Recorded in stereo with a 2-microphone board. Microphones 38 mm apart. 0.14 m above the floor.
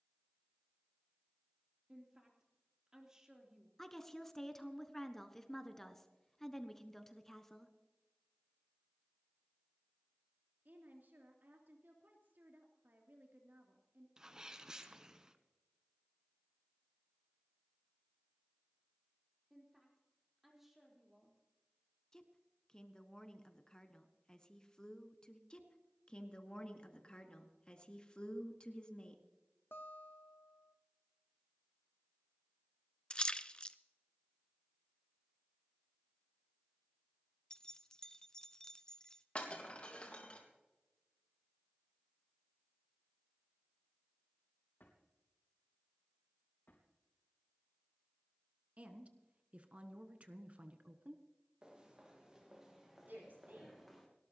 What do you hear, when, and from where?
1.9 s a woman speaking: 20° right (ahead or behind), 3.5 m
3.8 s a woman speaking: 15° left (ahead or behind), 1.3 m
10.7 s a woman speaking: 60° right (ahead or behind), 3 m
14.2 s a sneeze: 15° right (ahead or behind), 1.1 m
19.5 s a woman speaking: 10° right (ahead or behind), 5 m
22.1 s a woman speaking: 20° left (ahead or behind), 1.2 m
25.5 s a woman speaking: 25° left (ahead or behind), 2 m
29.7 s a guitar: 80° left, 1.8 m
33.1 s a splash: 25° left (ahead or behind), 0.6 m
37.5 s keys jangling: 20° left (ahead or behind), 0.7 m
39.4 s breaking glass: 35° left (ahead or behind), 3 m
44.8 s a drawer: 70° left (ahead or behind), 4 m
48.8 s a woman speaking: 35° right (ahead or behind), 1.4 m
51.6 s footsteps: 25° right (ahead or behind), 5.5 m; by 54.1 s 5° right (ahead or behind), 5 m
53.1 s a woman speaking: 60° right (ahead or behind), 8 m